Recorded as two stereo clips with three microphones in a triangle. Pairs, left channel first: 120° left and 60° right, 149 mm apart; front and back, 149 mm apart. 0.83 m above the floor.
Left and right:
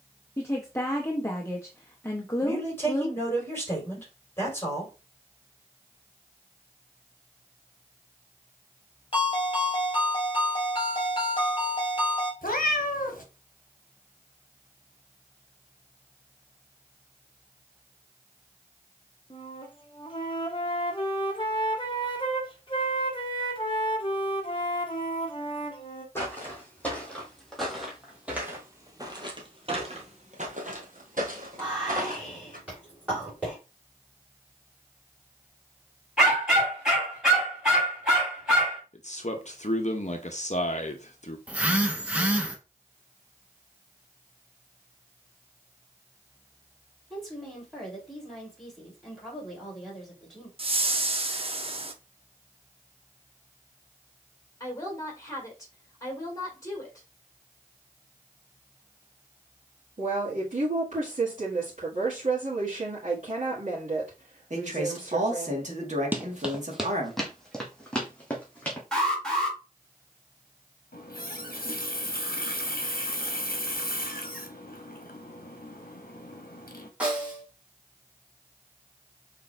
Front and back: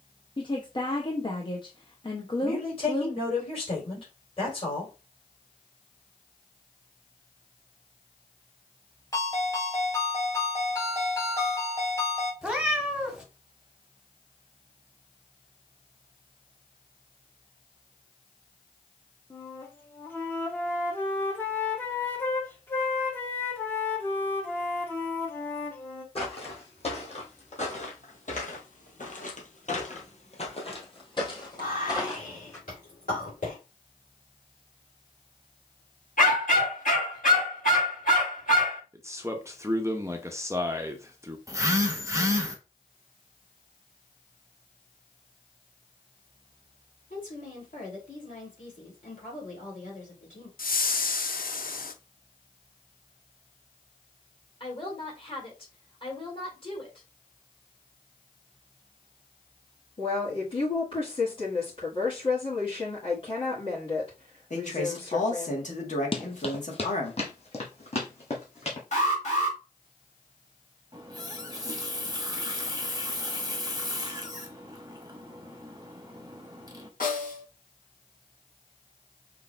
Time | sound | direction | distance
0.4 | a woman speaking | 50° left | 0.8 m
2.4 | a man speaking | 45° left | 4 m
9.1 | a ringtone | 65° left | 3.5 m
12.4 | a cat meowing | 95° left | 1.1 m
19.3 | a flute | 75° left | 1.0 m
26.1 | footsteps | 45° left | 2.5 m
31.6 | whispering | 20° left | 3.5 m
36.2 | a dog barking | 25° left | 4 m
38.9 | a man speaking | 115° left | 0.7 m
41.5 | a phone buzzing | 130° right | 0.8 m
47.1 | a woman speaking | 30° left | 3.5 m
50.6 | a whoosh | 10° right | 0.6 m
54.6 | a woman speaking | 55° left | 2.5 m
60.0 | a woman speaking | 50° right | 1.8 m
64.5 | a man speaking | 30° right | 1.5 m
66.1 | running footsteps | 10° left | 1.0 m
68.9 | an alarm | 35° left | 2.5 m
70.9 | a running tap | 115° left | 0.9 m
77.0 | a snare drum | 20° left | 3 m